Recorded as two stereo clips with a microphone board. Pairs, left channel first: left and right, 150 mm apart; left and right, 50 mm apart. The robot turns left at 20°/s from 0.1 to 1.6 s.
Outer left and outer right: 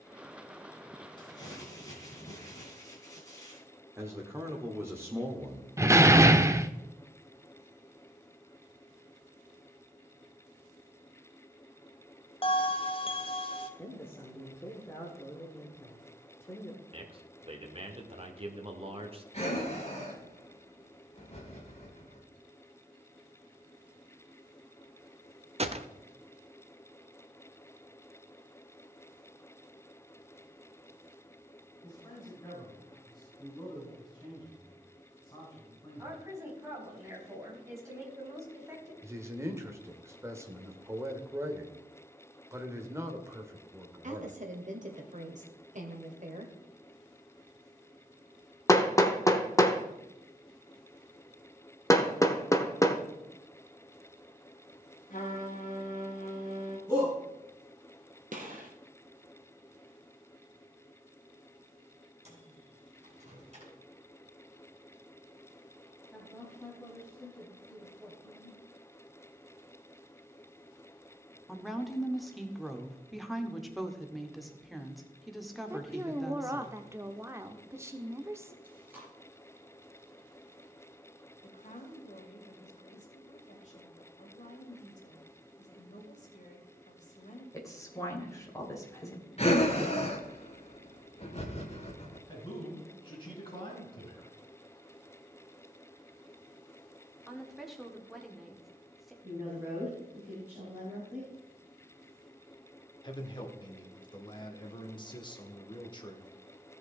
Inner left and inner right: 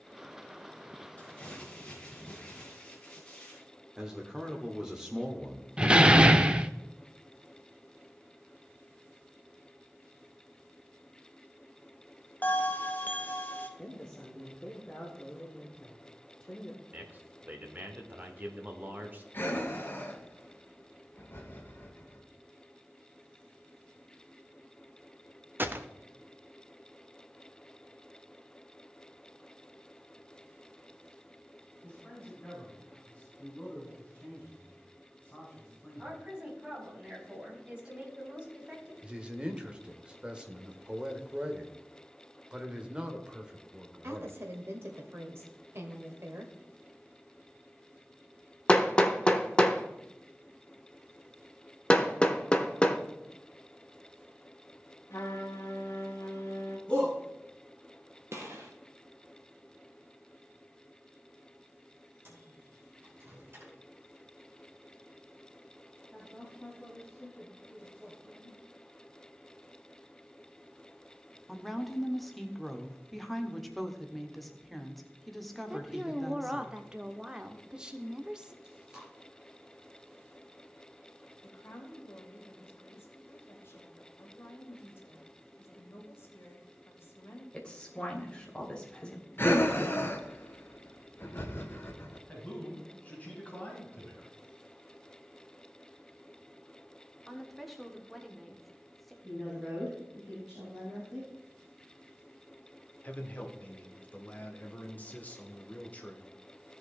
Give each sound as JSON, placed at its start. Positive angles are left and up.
{"t": 1.2, "sound": "crumpling", "side_deg": 30, "distance_m": 3.0}
{"t": 4.0, "sound": "a man speaking", "side_deg": -15, "distance_m": 1.1}
{"t": 5.8, "sound": "a door slam", "side_deg": -20, "distance_m": 0.5}
{"t": 12.4, "sound": "a bell", "side_deg": 35, "distance_m": 1.0}
{"t": 13.8, "sound": "a man speaking", "side_deg": 15, "distance_m": 1.3}
{"t": 16.9, "sound": "a man speaking", "side_deg": -40, "distance_m": 1.4}
{"t": 19.3, "sound": "breathing", "side_deg": 45, "distance_m": 2.0}
{"t": 25.6, "sound": "a gunshot", "side_deg": -45, "distance_m": 0.7}
{"t": 31.8, "sound": "a man speaking", "side_deg": 20, "distance_m": 4.5}
{"t": 36.0, "sound": "a woman speaking", "side_deg": -20, "distance_m": 3.5}
{"t": 39.0, "sound": "a man speaking", "side_deg": -20, "distance_m": 1.4}
{"t": 44.0, "sound": "a woman speaking", "side_deg": -55, "distance_m": 1.7}
{"t": 48.7, "sound": "hammering", "side_deg": 20, "distance_m": 0.9}
{"t": 55.1, "sound": "a trumpet", "side_deg": 65, "distance_m": 2.0}
{"t": 56.9, "sound": "a shout", "side_deg": 20, "distance_m": 4.5}
{"t": 58.3, "sound": "a gunshot", "side_deg": -60, "distance_m": 2.0}
{"t": 62.2, "sound": "a microwave", "side_deg": -45, "distance_m": 3.5}
{"t": 66.1, "sound": "a woman speaking", "side_deg": 5, "distance_m": 2.5}
{"t": 71.5, "sound": "a woman speaking", "side_deg": 0, "distance_m": 1.1}
{"t": 75.7, "sound": "a woman speaking", "side_deg": -15, "distance_m": 0.7}
{"t": 78.6, "sound": "chewing", "side_deg": -15, "distance_m": 3.5}
{"t": 81.4, "sound": "a woman speaking", "side_deg": 55, "distance_m": 2.5}
{"t": 87.5, "sound": "a woman speaking", "side_deg": 20, "distance_m": 2.0}
{"t": 89.4, "sound": "breathing", "side_deg": 45, "distance_m": 1.2}
{"t": 92.3, "sound": "a man speaking", "side_deg": 30, "distance_m": 4.0}
{"t": 97.3, "sound": "a woman speaking", "side_deg": 0, "distance_m": 1.5}
{"t": 99.2, "sound": "a woman speaking", "side_deg": -15, "distance_m": 4.0}
{"t": 103.0, "sound": "a man speaking", "side_deg": 30, "distance_m": 1.4}